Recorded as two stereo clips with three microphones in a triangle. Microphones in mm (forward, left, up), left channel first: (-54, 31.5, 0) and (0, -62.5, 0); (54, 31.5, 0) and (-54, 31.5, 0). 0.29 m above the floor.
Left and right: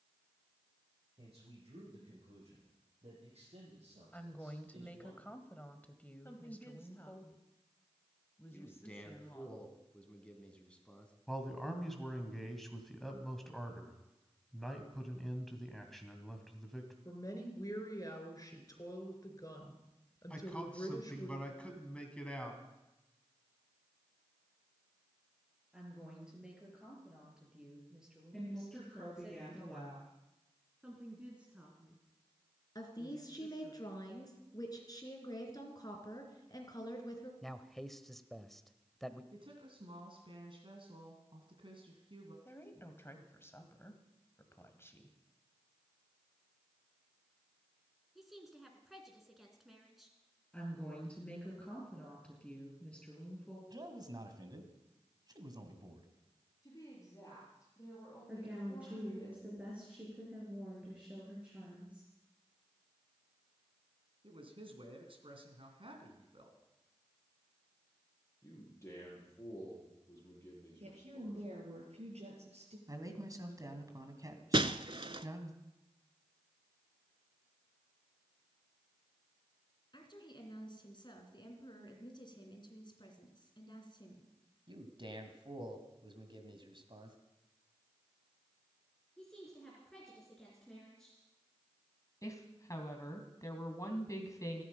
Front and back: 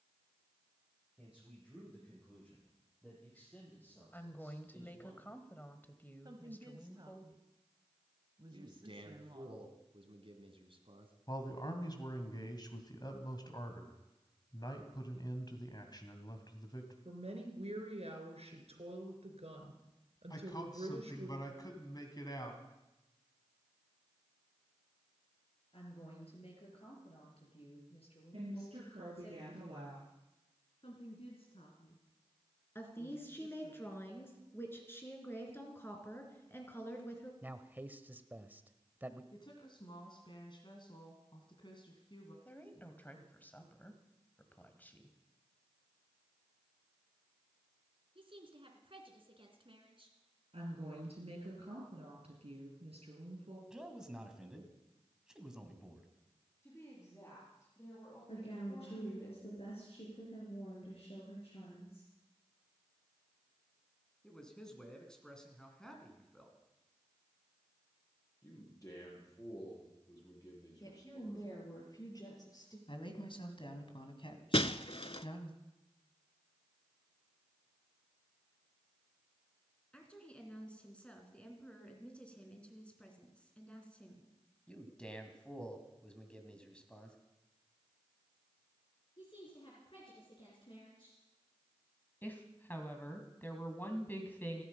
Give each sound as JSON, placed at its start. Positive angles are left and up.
{"t": 1.2, "sound": "a man speaking", "azimuth_deg": -100, "distance_m": 7.5}
{"t": 4.1, "sound": "a woman speaking", "azimuth_deg": 55, "distance_m": 1.4}
{"t": 6.2, "sound": "a woman speaking", "azimuth_deg": 175, "distance_m": 1.3}
{"t": 8.5, "sound": "a man speaking", "azimuth_deg": -165, "distance_m": 2.5}
{"t": 11.3, "sound": "a man speaking", "azimuth_deg": 30, "distance_m": 2.0}
{"t": 17.1, "sound": "a woman speaking", "azimuth_deg": 175, "distance_m": 4.0}
{"t": 20.3, "sound": "a man speaking", "azimuth_deg": 40, "distance_m": 2.5}
{"t": 25.7, "sound": "a woman speaking", "azimuth_deg": 20, "distance_m": 6.0}
{"t": 28.3, "sound": "a woman speaking", "azimuth_deg": -155, "distance_m": 8.0}
{"t": 30.8, "sound": "a woman speaking", "azimuth_deg": 15, "distance_m": 2.5}
{"t": 32.8, "sound": "a woman speaking", "azimuth_deg": 70, "distance_m": 3.5}
{"t": 37.4, "sound": "a man speaking", "azimuth_deg": -160, "distance_m": 0.9}
{"t": 39.3, "sound": "a woman speaking", "azimuth_deg": -35, "distance_m": 2.5}
{"t": 42.5, "sound": "a woman speaking", "azimuth_deg": 65, "distance_m": 1.8}
{"t": 48.1, "sound": "a woman speaking", "azimuth_deg": -150, "distance_m": 3.0}
{"t": 50.5, "sound": "a woman speaking", "azimuth_deg": -160, "distance_m": 6.5}
{"t": 53.7, "sound": "a man speaking", "azimuth_deg": -100, "distance_m": 2.5}
{"t": 56.6, "sound": "a woman speaking", "azimuth_deg": 60, "distance_m": 8.0}
{"t": 58.3, "sound": "a woman speaking", "azimuth_deg": 15, "distance_m": 5.0}
{"t": 64.2, "sound": "a man speaking", "azimuth_deg": -85, "distance_m": 3.5}
{"t": 68.4, "sound": "a man speaking", "azimuth_deg": 55, "distance_m": 8.0}
{"t": 70.8, "sound": "a woman speaking", "azimuth_deg": -55, "distance_m": 5.5}
{"t": 72.9, "sound": "a man speaking", "azimuth_deg": -15, "distance_m": 2.0}
{"t": 74.5, "sound": "breaking glass", "azimuth_deg": -25, "distance_m": 0.6}
{"t": 79.9, "sound": "a woman speaking", "azimuth_deg": 80, "distance_m": 3.0}
{"t": 84.7, "sound": "a man speaking", "azimuth_deg": -80, "distance_m": 2.5}
{"t": 89.2, "sound": "a woman speaking", "azimuth_deg": 35, "distance_m": 4.0}
{"t": 92.2, "sound": "a woman speaking", "azimuth_deg": 70, "distance_m": 2.0}